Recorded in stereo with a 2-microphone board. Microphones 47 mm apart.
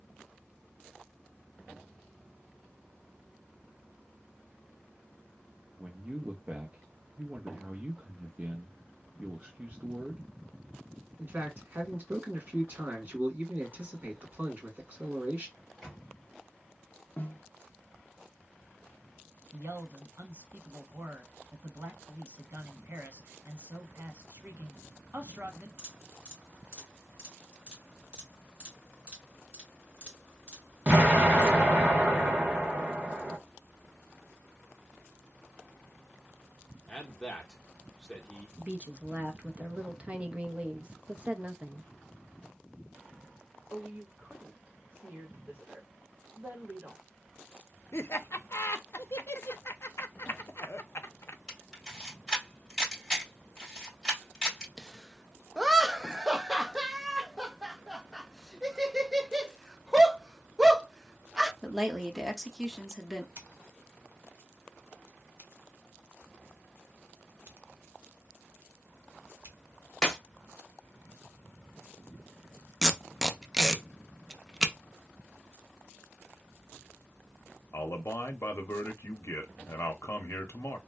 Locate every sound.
5.8 s a man speaking: 25° right (ahead or behind), 0.6 m
11.2 s a man speaking: 35° right (ahead or behind), 1.8 m
15.6 s a microwave: centre (ahead or behind), 1.8 m
17.2 s a snare drum: 40° left (ahead or behind), 0.6 m
19.5 s a man speaking: 50° right (ahead or behind), 1.1 m
25.8 s dripping: 20° right (ahead or behind), 1.5 m
30.9 s an explosion: 40° right (ahead or behind), 1.6 m
36.9 s a man speaking: 10° left (ahead or behind), 1.0 m
38.6 s a woman speaking: 30° right (ahead or behind), 0.7 m
43.7 s a woman speaking: 35° right (ahead or behind), 1.3 m
47.9 s laughter: 60° left (ahead or behind), 0.6 m
51.5 s a camera shutter: centre (ahead or behind), 2 m
54.8 s laughter: 10° right (ahead or behind), 0.5 m
61.6 s a woman speaking: 5° right (ahead or behind), 1.1 m
63.4 s scissors: 50° right (ahead or behind), 0.8 m
70.0 s a clap: 15° left (ahead or behind), 0.7 m
72.8 s tape being pulled: 5° right (ahead or behind), 0.5 m
77.7 s a man speaking: 75° left (ahead or behind), 0.7 m